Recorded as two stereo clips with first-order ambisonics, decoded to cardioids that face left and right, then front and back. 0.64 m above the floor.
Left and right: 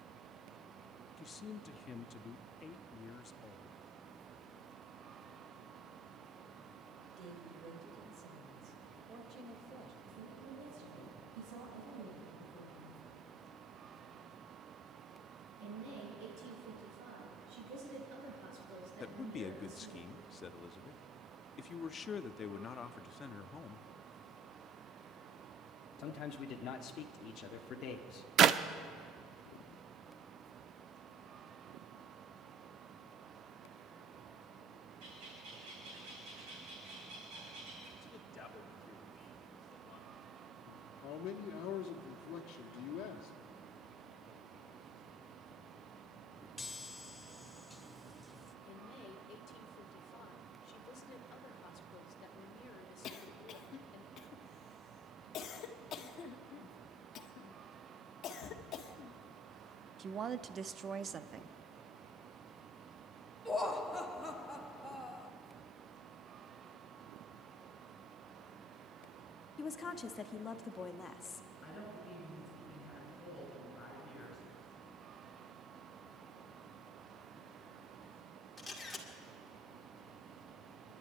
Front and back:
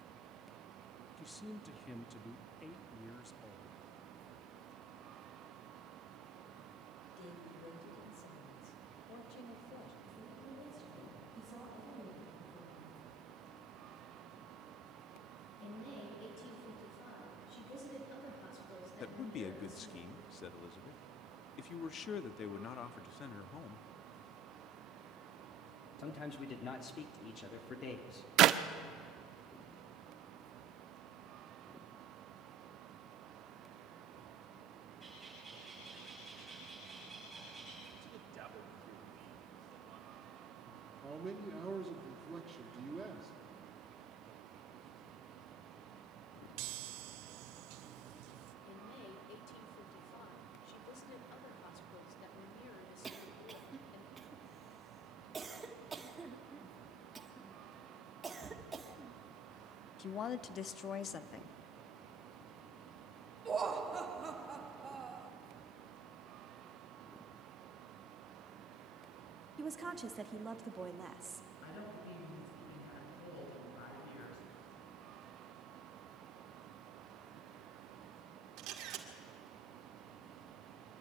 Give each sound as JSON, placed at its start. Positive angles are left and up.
{"t": 1.2, "sound": "a man speaking", "azimuth_deg": 80, "distance_m": 0.6}
{"t": 7.2, "sound": "a woman speaking", "azimuth_deg": -30, "distance_m": 3.0}
{"t": 10.0, "sound": "a woman speaking", "azimuth_deg": -85, "distance_m": 4.5}
{"t": 15.6, "sound": "a woman speaking", "azimuth_deg": -50, "distance_m": 8.0}
{"t": 19.0, "sound": "a man speaking", "azimuth_deg": 40, "distance_m": 0.6}
{"t": 26.0, "sound": "a man speaking", "azimuth_deg": 50, "distance_m": 1.1}
{"t": 28.4, "sound": "a clap", "azimuth_deg": -140, "distance_m": 0.6}
{"t": 35.0, "sound": "a bird", "azimuth_deg": -90, "distance_m": 8.0}
{"t": 38.0, "sound": "a man speaking", "azimuth_deg": 165, "distance_m": 2.0}
{"t": 40.7, "sound": "a man speaking", "azimuth_deg": 105, "distance_m": 1.6}
{"t": 46.6, "sound": "a chime", "azimuth_deg": 175, "distance_m": 0.7}
{"t": 48.6, "sound": "a woman speaking", "azimuth_deg": 35, "distance_m": 1.6}
{"t": 53.0, "sound": "a cough", "azimuth_deg": 115, "distance_m": 1.5}
{"t": 60.0, "sound": "a woman speaking", "azimuth_deg": -40, "distance_m": 0.6}
{"t": 63.5, "sound": "laughter", "azimuth_deg": 180, "distance_m": 1.2}
{"t": 69.6, "sound": "a woman speaking", "azimuth_deg": 130, "distance_m": 0.9}
{"t": 71.6, "sound": "a woman speaking", "azimuth_deg": 15, "distance_m": 7.5}
{"t": 78.6, "sound": "a camera shutter", "azimuth_deg": 170, "distance_m": 2.0}